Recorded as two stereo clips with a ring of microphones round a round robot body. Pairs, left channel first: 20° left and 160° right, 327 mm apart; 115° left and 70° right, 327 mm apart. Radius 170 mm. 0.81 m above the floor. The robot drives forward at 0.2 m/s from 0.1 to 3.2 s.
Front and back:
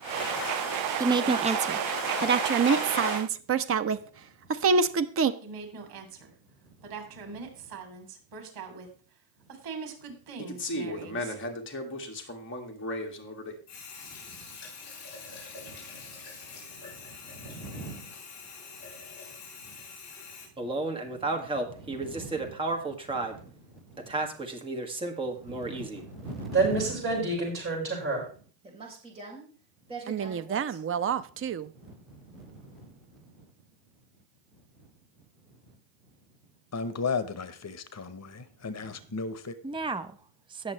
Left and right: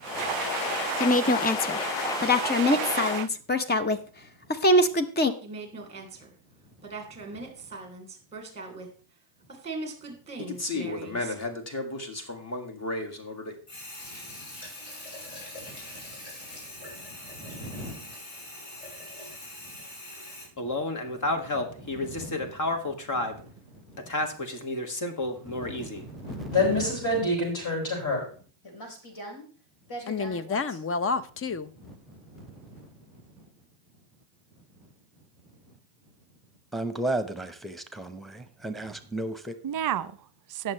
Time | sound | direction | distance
1.0 | a woman speaking | 135° left | 0.6 m
5.4 | a woman speaking | 140° right | 3 m
10.4 | a man speaking | 75° left | 1.8 m
13.7 | a running tap | 65° left | 5.5 m
20.6 | a man speaking | 130° left | 1.7 m
26.5 | a woman speaking | 150° left | 5.5 m
28.6 | a woman speaking | 130° left | 3.5 m
30.1 | a woman speaking | 155° left | 0.6 m
36.7 | a man speaking | 25° left | 0.9 m
39.6 | a woman speaking | 85° right | 0.7 m